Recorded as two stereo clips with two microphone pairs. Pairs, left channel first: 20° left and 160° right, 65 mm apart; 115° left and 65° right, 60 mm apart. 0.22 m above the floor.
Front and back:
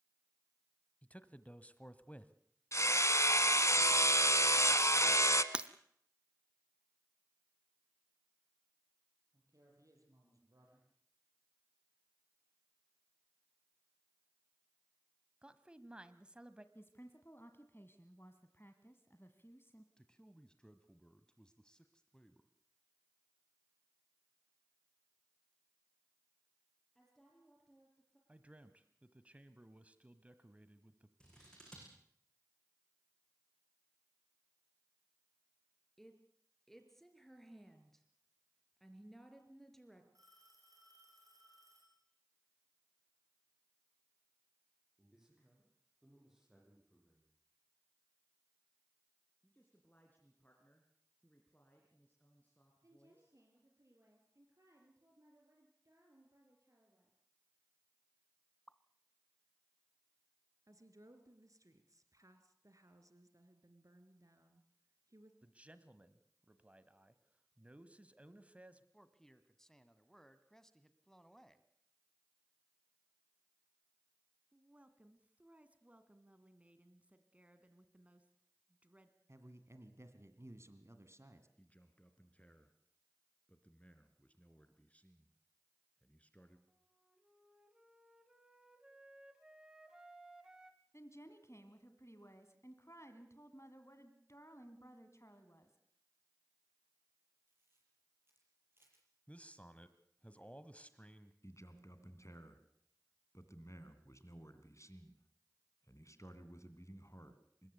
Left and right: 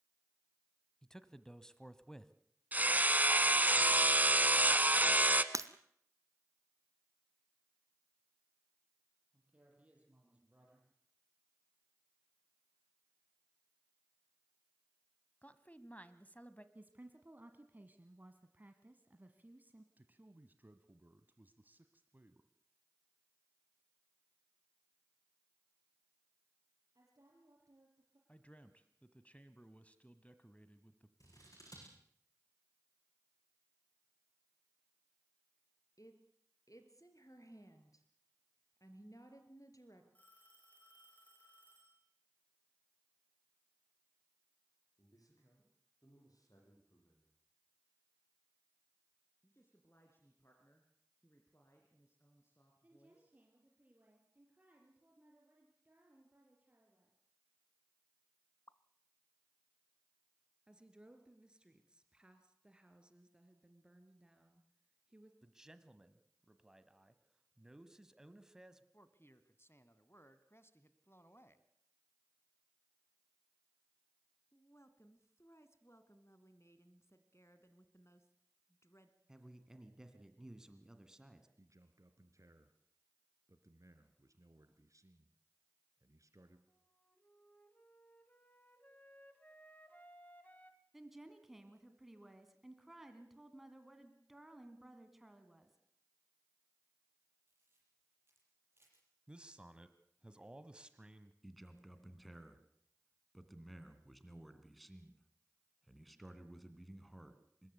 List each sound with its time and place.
1.0 s a man speaking: 50° left, 1.0 m
2.7 s hammering: 5° right, 1.0 m
5.5 s breaking glass: 90° right, 0.9 m
9.3 s a man speaking: 130° right, 8 m
15.4 s a woman speaking: 145° left, 1.2 m
16.8 s a woman speaking: 15° right, 1.4 m
20.0 s a man speaking: 50° right, 1.1 m
26.9 s a woman speaking: 65° right, 6 m
28.3 s a man speaking: 160° left, 1.2 m
31.2 s scissors: 100° left, 9.5 m
36.0 s a woman speaking: 105° left, 3 m
40.1 s a phone ringing: 175° left, 8 m
45.0 s a man speaking: 120° left, 10 m
49.4 s a man speaking: 80° left, 3 m
52.8 s a woman speaking: 125° right, 4 m
58.7 s a pop: 90° left, 0.6 m
60.7 s a woman speaking: 135° right, 2.5 m
65.4 s a man speaking: 130° right, 1.3 m
68.9 s a man speaking: 100° left, 1.5 m
74.5 s a woman speaking: 135° left, 1.9 m
79.3 s a man speaking: 140° right, 2.0 m
81.6 s a man speaking: 45° right, 2.5 m
86.7 s a flute: 135° left, 1.7 m
90.9 s a woman speaking: 20° left, 2 m
97.5 s a camera shutter: 110° right, 8 m
99.3 s a man speaking: 15° right, 1.3 m
101.4 s a man speaking: 30° left, 2.5 m